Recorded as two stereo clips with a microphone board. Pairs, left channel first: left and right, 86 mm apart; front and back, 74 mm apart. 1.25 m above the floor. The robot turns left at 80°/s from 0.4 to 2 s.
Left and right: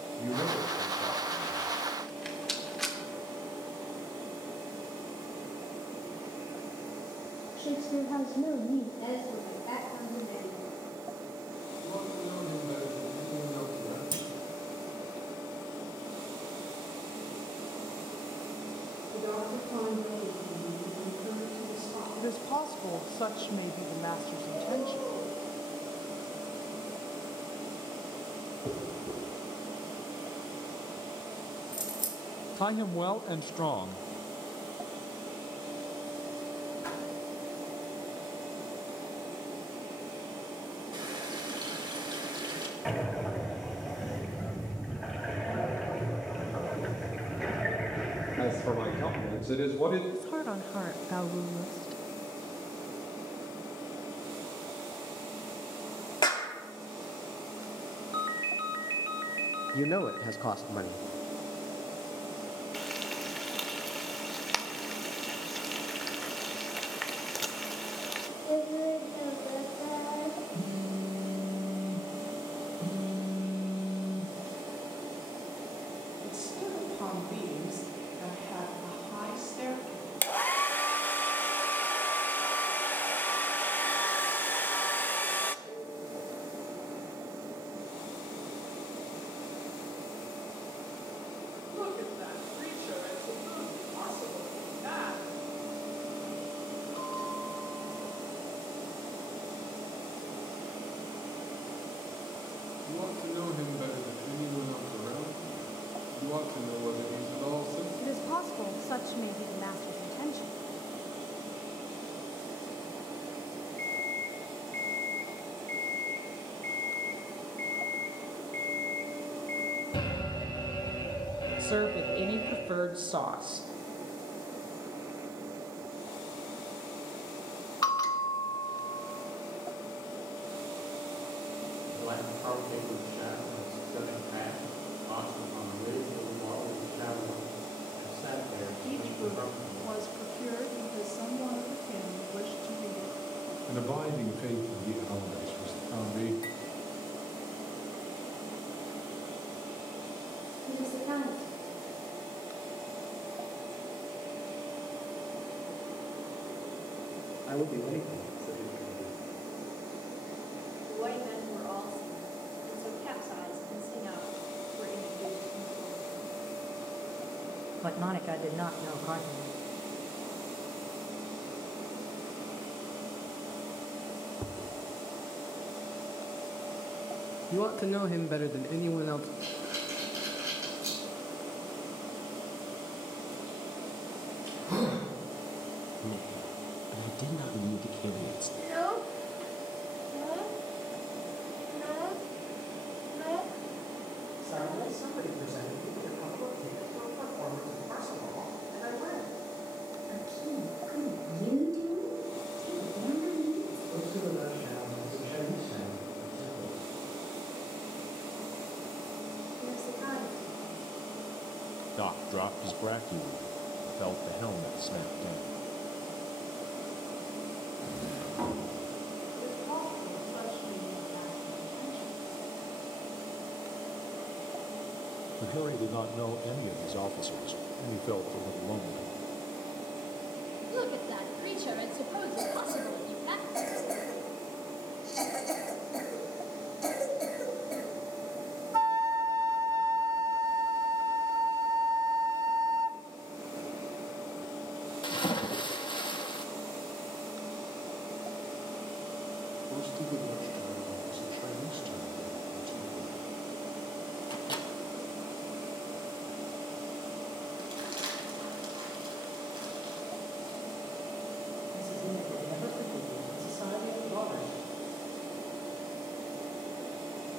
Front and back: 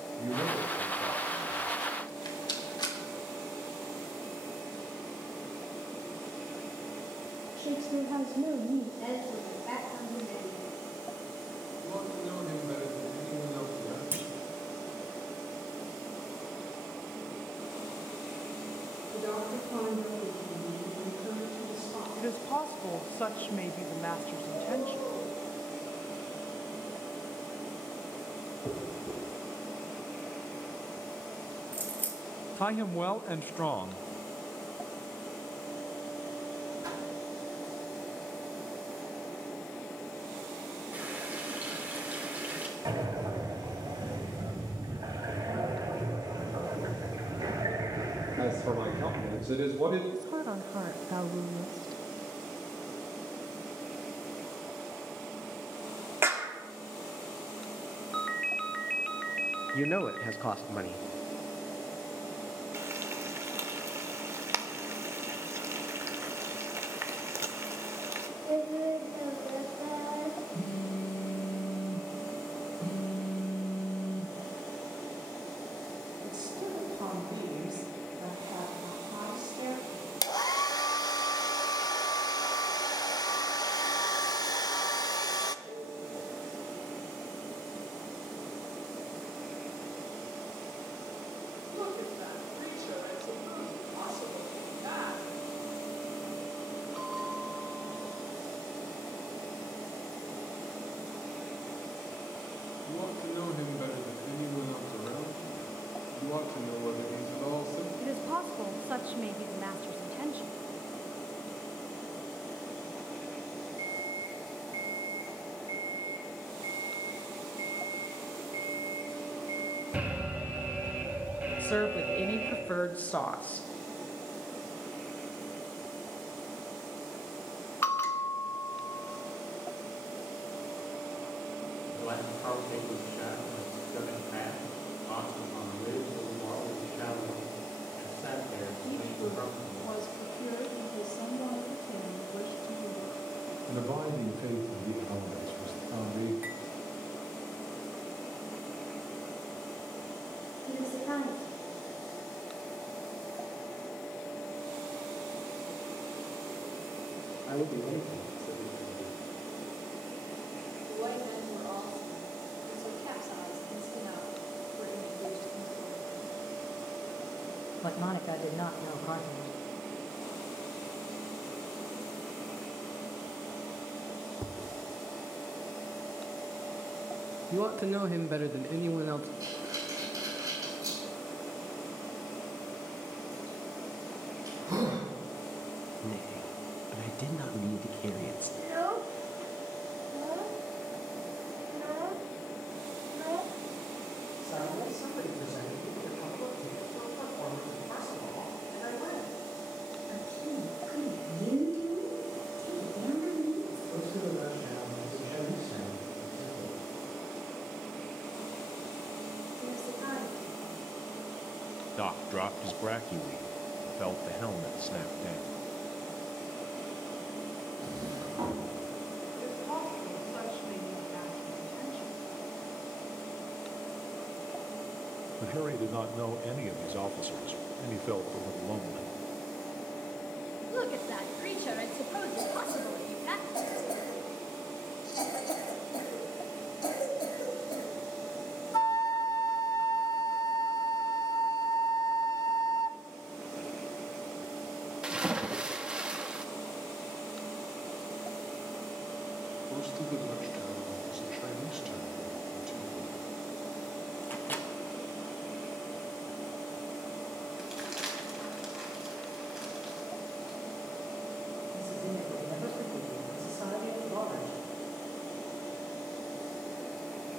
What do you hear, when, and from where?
0.2 s a man speaking: 145° right, 6 m; by 1.7 s 110° left, 6 m
2.1 s a rattle: 5° left, 3 m
7.6 s a woman speaking: 145° left, 1.8 m
9.0 s a woman speaking: 70° left, 3 m
11.8 s a man speaking: 100° left, 6 m
14.1 s a clunk: 120° right, 1.8 m
19.1 s a woman speaking: 105° right, 4 m
22.2 s a woman speaking: 65° left, 0.9 m
24.5 s a bird: straight ahead, 2.5 m
28.6 s a dropped coin: 65° right, 2.5 m
32.6 s a man speaking: 60° left, 0.5 m
36.8 s a whoosh: 145° left, 2 m
40.9 s a running tap: 115° right, 2.5 m
42.9 s breathing: straight behind, 3.5 m
48.4 s a man speaking: 150° left, 1.4 m
50.1 s a woman speaking: 175° left, 0.7 m
56.2 s a clap: 125° left, 2.0 m
58.1 s a ringtone: 80° right, 0.9 m
59.7 s a man speaking: 65° left, 0.6 m
62.7 s frying: 175° left, 1.0 m
68.5 s singing: 140° left, 2.5 m
70.5 s a phone buzzing: 70° left, 4 m
76.2 s a woman speaking: 170° right, 8 m
80.2 s a hair dryer: 25° left, 0.6 m
85.7 s a cowbell: 135° right, 7.5 m
91.7 s a woman speaking: 155° right, 4.5 m
97.0 s a bell: 90° left, 3 m
102.9 s a man speaking: 45° right, 2 m
108.0 s a woman speaking: 120° left, 0.6 m
113.8 s an alarm clock: 155° left, 3.5 m
119.9 s an alarm: 110° left, 4.5 m
121.6 s a woman speaking: 70° right, 1.1 m
127.8 s a bell: 50° left, 1.6 m
131.9 s a man speaking: 60° right, 3 m
138.8 s a woman speaking: 5° left, 1.2 m
143.7 s a man speaking: straight behind, 2 m
146.4 s cutlery clinking: 115° left, 1.2 m
150.7 s a woman speaking: 60° right, 2.5 m
157.5 s a man speaking: 25° left, 2.5 m
160.9 s a woman speaking: 155° right, 3.5 m
167.8 s a man speaking: 25° right, 1.2 m
174.4 s tapping: 150° right, 1.5 m
177.5 s a man speaking: 140° left, 0.7 m
179.4 s breathing: 145° right, 8.5 m
186.0 s a woman speaking: 65° left, 1.1 m
188.6 s a child speaking: 170° right, 0.6 m
194.4 s a man speaking: 40° right, 5.5 m
200.1 s a woman speaking: 135° right, 8 m
203.9 s a man speaking: 140° right, 5 m
209.6 s a woman speaking: 145° right, 4.5 m
212.0 s a man speaking: 70° left, 0.7 m
217.8 s a drawer: 155° right, 8.5 m
219.3 s a woman speaking: 70° left, 5.5 m
225.4 s a man speaking: 115° left, 0.9 m
230.7 s a woman speaking: 70° right, 1.5 m
232.4 s a cough: 5° left, 2.5 m
238.7 s a flute: 40° right, 0.5 m
245.0 s a splash: 100° left, 1.1 m
249.7 s a man speaking: 100° right, 2.5 m
254.2 s a microwave: 60° left, 1.5 m
257.6 s crumpling: 100° right, 5 m
261.7 s a woman speaking: 130° right, 3.5 m